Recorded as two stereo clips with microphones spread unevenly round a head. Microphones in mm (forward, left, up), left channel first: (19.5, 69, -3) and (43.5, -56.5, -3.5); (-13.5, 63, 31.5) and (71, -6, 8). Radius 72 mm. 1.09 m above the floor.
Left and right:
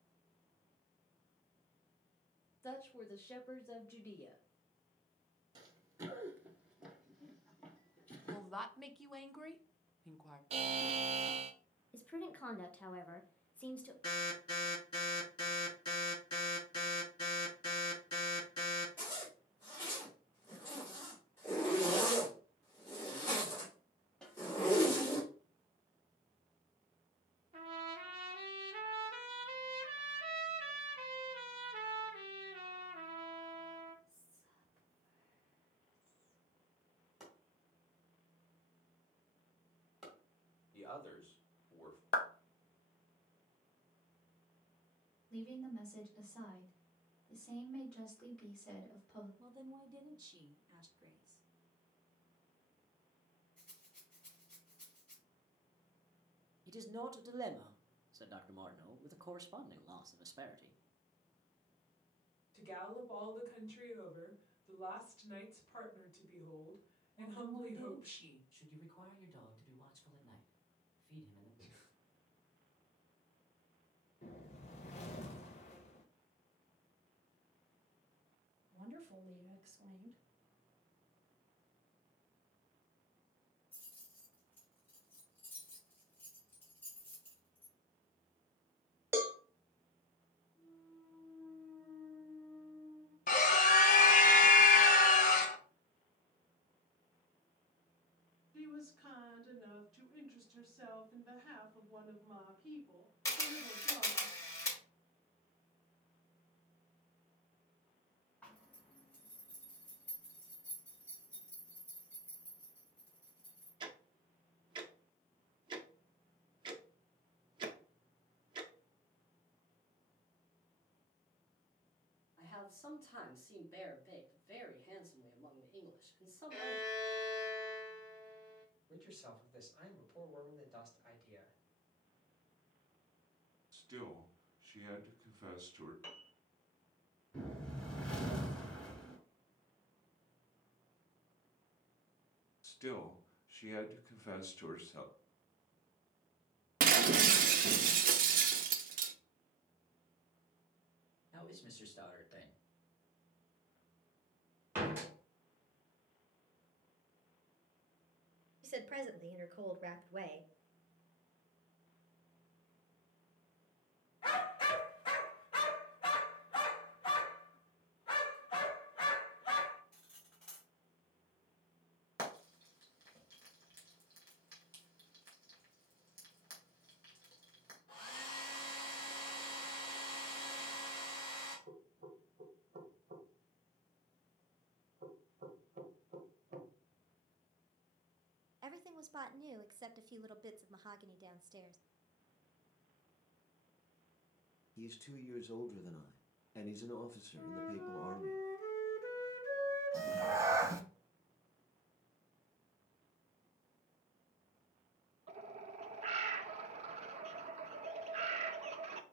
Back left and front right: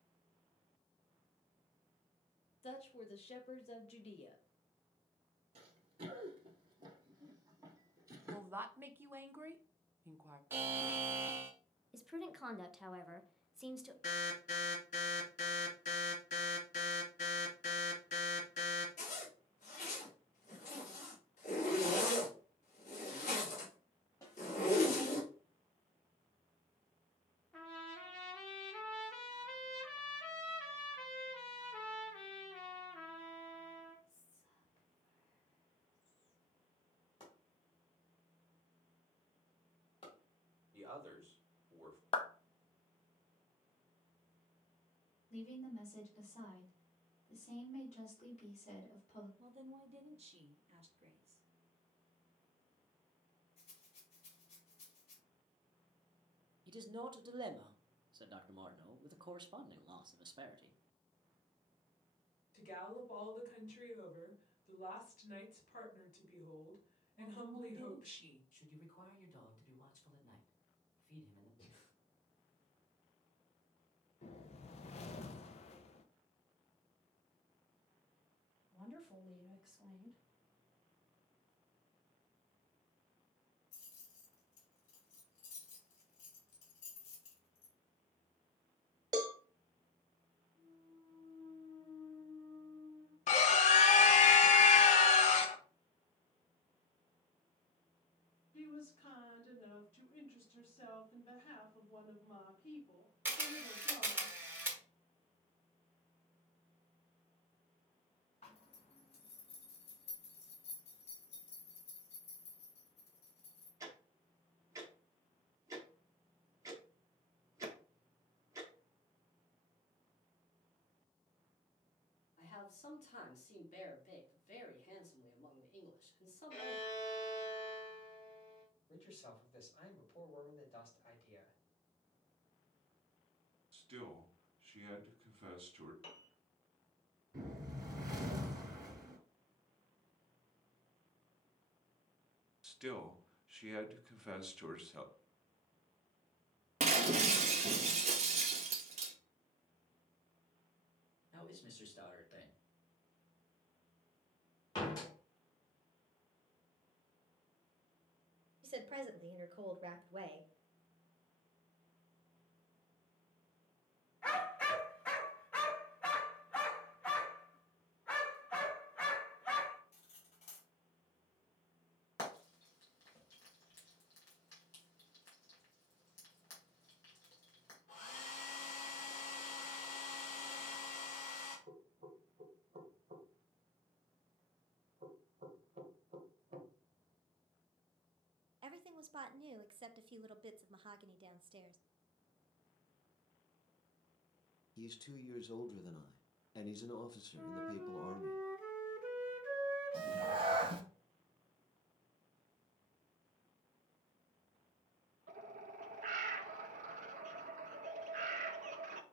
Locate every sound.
2.6 s a woman speaking: 170° left, 1.0 m
5.5 s running footsteps: 50° right, 1.3 m; by 8.4 s 30° left, 2.0 m
8.3 s a woman speaking: 10° left, 0.7 m
10.5 s a buzzer: 90° right, 0.6 m
11.9 s a woman speaking: 30° left, 0.8 m
14.0 s an alarm: 160° left, 2.5 m
19.0 s a zipper: 175° left, 2.5 m
24.2 s a snare drum: 175° right, 1.2 m
27.5 s a trumpet: 130° right, 0.8 m
34.1 s whispering: 170° right, 2.5 m
37.2 s chopping: 170° right, 1.7 m
40.7 s a man speaking: 30° left, 1.9 m
42.1 s a clap: 105° left, 0.6 m
45.3 s a woman speaking: 175° right, 2.5 m
49.4 s a woman speaking: 25° right, 1.7 m
53.6 s a rattle: straight behind, 2.5 m
56.7 s a man speaking: 25° right, 0.8 m
62.5 s a woman speaking: 165° left, 3 m
67.2 s a woman speaking: 5° right, 1.9 m
68.5 s a man speaking: 170° left, 3 m
71.6 s breathing: 165° right, 1.7 m
74.2 s a whoosh: 130° left, 0.6 m
78.7 s a woman speaking: 125° right, 1.1 m
83.7 s keys jangling: 175° left, 1.6 m
89.1 s a cowbell: 70° right, 0.8 m
90.5 s a clunk: 15° left, 1.8 m
93.3 s a scream: 135° left, 0.6 m
98.5 s a woman speaking: 165° right, 3 m
103.2 s a camera shutter: 35° left, 1.6 m
108.4 s a zipper: straight behind, 1.5 m
113.8 s ticking: 110° right, 0.7 m
117.6 s a clap: 55° right, 0.8 m
122.4 s a man speaking: 175° left, 2 m
126.5 s a violin: 165° right, 2.5 m
128.9 s a man speaking: 170° right, 3 m
133.7 s a man speaking: 20° right, 1.8 m
136.0 s a piano: 175° left, 1.3 m
137.3 s a whoosh: 20° left, 2 m
142.6 s a man speaking: 40° left, 1.1 m
146.8 s breaking glass: 85° right, 0.6 m
151.3 s a man speaking: 170° left, 2.5 m
154.8 s a door slam: 155° right, 1.4 m
158.6 s a woman speaking: 65° right, 0.8 m
164.2 s a dog barking: 80° left, 0.9 m
169.9 s cutlery clinking: 175° right, 1.7 m
172.2 s frying: 155° right, 2 m
177.9 s a hair dryer: 160° left, 1.6 m
181.7 s knocking: 55° right, 0.9 m
188.6 s a woman speaking: 25° right, 0.5 m
194.8 s a man speaking: 140° left, 0.5 m
197.4 s a flute: 35° left, 1.5 m
199.9 s a cat meowing: 35° right, 0.6 m
205.3 s a bird: 45° right, 0.6 m